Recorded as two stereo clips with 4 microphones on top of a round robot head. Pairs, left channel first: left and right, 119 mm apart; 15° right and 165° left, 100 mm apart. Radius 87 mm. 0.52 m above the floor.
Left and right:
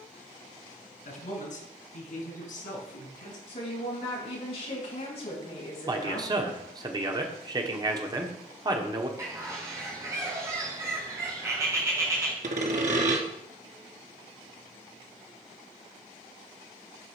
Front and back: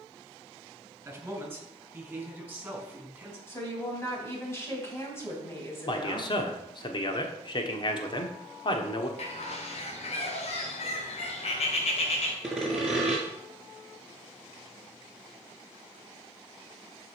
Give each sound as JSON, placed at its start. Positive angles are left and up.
{"t": 1.1, "sound": "a man speaking", "azimuth_deg": 100, "distance_m": 3.0}
{"t": 3.5, "sound": "a woman speaking", "azimuth_deg": 50, "distance_m": 4.0}
{"t": 5.9, "sound": "a man speaking", "azimuth_deg": -40, "distance_m": 1.2}
{"t": 9.2, "sound": "a bird", "azimuth_deg": -20, "distance_m": 1.7}
{"t": 12.4, "sound": "sawing", "azimuth_deg": -110, "distance_m": 1.7}